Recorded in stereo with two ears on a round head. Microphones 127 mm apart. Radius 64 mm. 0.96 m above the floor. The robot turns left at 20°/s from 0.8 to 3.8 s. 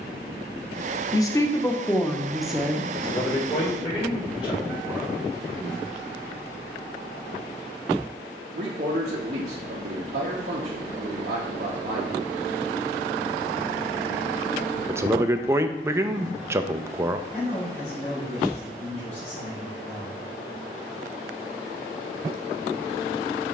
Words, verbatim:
Unspeakable form, he said. Nabalik po yung tingin? Diyan pa. Three quarters at least of the entire function of the occupied island. It's another good point, Begin, chuckled Quarrel. Animal has no visions of angels sustaining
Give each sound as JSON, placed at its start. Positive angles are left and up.
{"t": 1.1, "sound": "a woman speaking", "azimuth_deg": 25, "distance_m": 0.8}
{"t": 3.0, "sound": "a man speaking", "side_deg": 50, "distance_m": 3.5}
{"t": 8.5, "sound": "a man speaking", "side_deg": -50, "distance_m": 1.1}
{"t": 14.9, "sound": "a man speaking", "side_deg": -20, "distance_m": 0.5}
{"t": 17.3, "sound": "a man speaking", "side_deg": 45, "distance_m": 4.0}